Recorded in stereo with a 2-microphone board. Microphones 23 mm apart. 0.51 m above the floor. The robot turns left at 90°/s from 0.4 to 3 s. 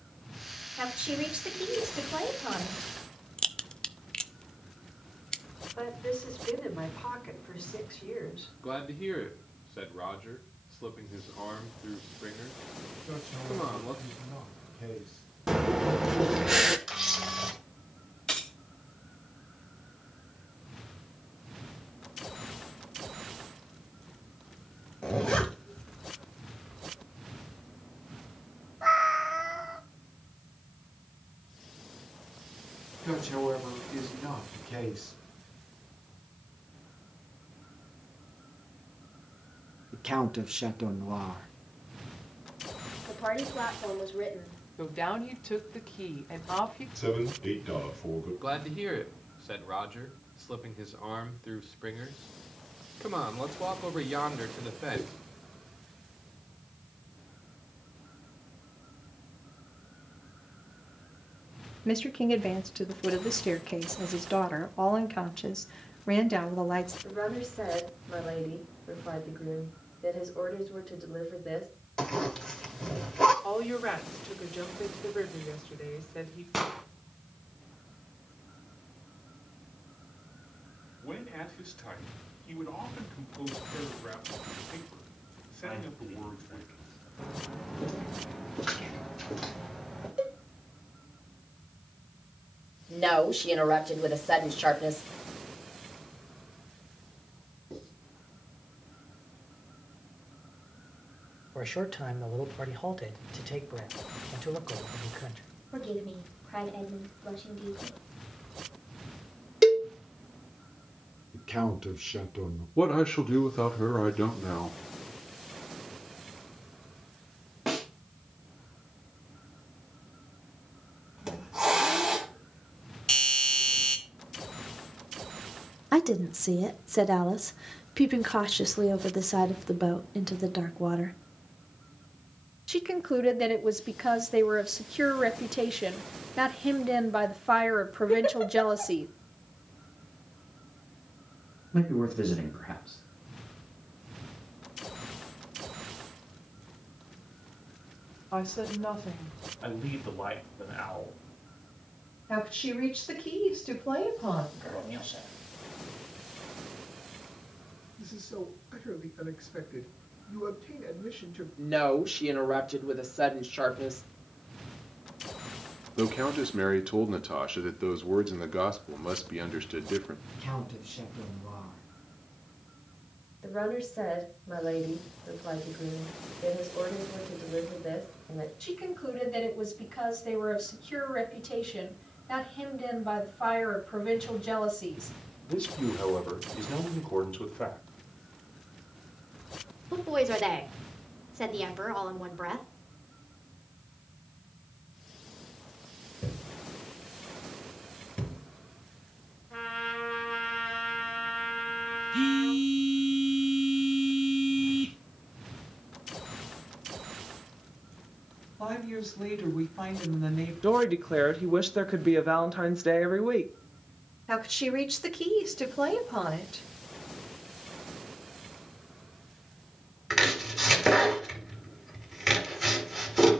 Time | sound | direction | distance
0.8 | a woman speaking | 65° right | 3 m
3.4 | a crack | 40° left (ahead or behind) | 0.5 m
5.8 | a woman speaking | 60° left (ahead or behind) | 3.5 m
8.6 | a man speaking | 25° left (ahead or behind) | 1.2 m
13.0 | a man speaking | 5° left (ahead or behind) | 4 m
15.5 | breathing | 20° right (ahead or behind) | 1.0 m
16.9 | a camera shutter | 20° right (ahead or behind) | 2 m
18.3 | keys jangling | 35° left (ahead or behind) | 2 m
25.0 | a zipper | 50° left (ahead or behind) | 1.7 m
28.8 | a cat meowing | 10° right (ahead or behind) | 0.7 m
33.0 | a man speaking | 5° right (ahead or behind) | 5 m
39.9 | a man speaking | 25° right (ahead or behind) | 0.9 m
43.1 | a woman speaking | 65° left (ahead or behind) | 3 m
44.8 | a woman speaking | 50° left (ahead or behind) | 1.2 m
47.0 | a man speaking | centre (ahead or behind) | 5 m
48.4 | a man speaking | 10° right (ahead or behind) | 1.4 m
54.9 | writing | centre (ahead or behind) | 3 m
61.9 | a woman speaking | 30° left (ahead or behind) | 0.9 m
67.0 | a woman speaking | 15° left (ahead or behind) | 4.5 m
72.0 | a zipper | 30° left (ahead or behind) | 2.5 m
73.4 | a woman speaking | 35° left (ahead or behind) | 2 m
76.5 | an explosion | 5° left (ahead or behind) | 0.9 m
81.0 | a man speaking | 45° left (ahead or behind) | 4 m
85.6 | a man speaking | 15° left (ahead or behind) | 6.5 m
87.2 | footsteps | 20° left (ahead or behind) | 4 m
90.2 | a cowbell | 65° right (ahead or behind) | 0.9 m
92.9 | a woman speaking | centre (ahead or behind) | 2 m
97.7 | writing | 15° left (ahead or behind) | 6 m
101.5 | a man speaking | 20° left (ahead or behind) | 1.5 m
105.7 | a woman speaking | 15° left (ahead or behind) | 5 m
109.6 | a cowbell | 10° right (ahead or behind) | 1.2 m
111.3 | a man speaking | 15° right (ahead or behind) | 1.9 m
112.8 | a man speaking | 45° left (ahead or behind) | 0.8 m
117.7 | a snare drum | centre (ahead or behind) | 2.0 m
121.2 | a hiss | 25° right (ahead or behind) | 2 m
123.1 | a doorbell | 40° left (ahead or behind) | 1.6 m
125.9 | a woman speaking | 10° right (ahead or behind) | 0.8 m
132.7 | a woman speaking | 15° right (ahead or behind) | 0.7 m
138.1 | a giggle | 60° left (ahead or behind) | 1.0 m
141.7 | a man speaking | 25° left (ahead or behind) | 2.5 m
148.3 | a woman speaking | 65° left (ahead or behind) | 2.5 m
149.6 | a man speaking | 55° left (ahead or behind) | 2.5 m
152.3 | a woman speaking | 60° left (ahead or behind) | 2.5 m
154.5 | a man speaking | 70° left (ahead or behind) | 2.5 m
158.0 | a man speaking | 20° left (ahead or behind) | 6 m
161.6 | a woman speaking | 20° right (ahead or behind) | 1.5 m
166.0 | a man speaking | 35° right (ahead or behind) | 1.0 m
170.3 | a man speaking | 5° left (ahead or behind) | 4.5 m
173.4 | a woman speaking | 25° left (ahead or behind) | 3.5 m
178.6 | a woman speaking | 30° left (ahead or behind) | 6 m
185.5 | a man speaking | 60° left (ahead or behind) | 3 m
189.9 | a woman speaking | 15° right (ahead or behind) | 1.8 m
196.2 | a thud | 75° left (ahead or behind) | 3 m
199.5 | a trumpet | 35° left (ahead or behind) | 3.5 m
202.1 | a phone buzzing | centre (ahead or behind) | 1.3 m
208.6 | a woman speaking | 15° left (ahead or behind) | 4.5 m
210.6 | a woman speaking | 20° right (ahead or behind) | 0.8 m
214.3 | a woman speaking | 15° left (ahead or behind) | 1.8 m
220.1 | chopping | centre (ahead or behind) | 2.0 m